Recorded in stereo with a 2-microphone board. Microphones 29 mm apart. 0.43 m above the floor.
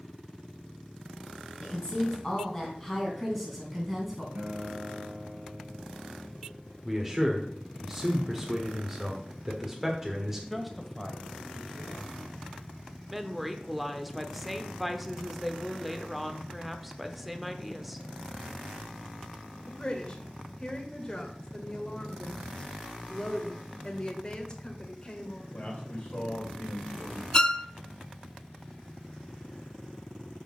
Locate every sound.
1.6 s a woman speaking: 30° left (ahead or behind), 3.5 m; by 4.2 s 10° right (ahead or behind), 3.5 m
4.3 s a guitar: 65° right (ahead or behind), 2 m
6.8 s a man speaking: 10° right (ahead or behind), 1.3 m
10.5 s a man speaking: centre (ahead or behind), 1.5 m
13.1 s a woman speaking: 5° right (ahead or behind), 0.8 m
19.7 s a woman speaking: 30° left (ahead or behind), 1.5 m
25.5 s a man speaking: 50° left (ahead or behind), 2.0 m
27.3 s a violin: 25° left (ahead or behind), 0.6 m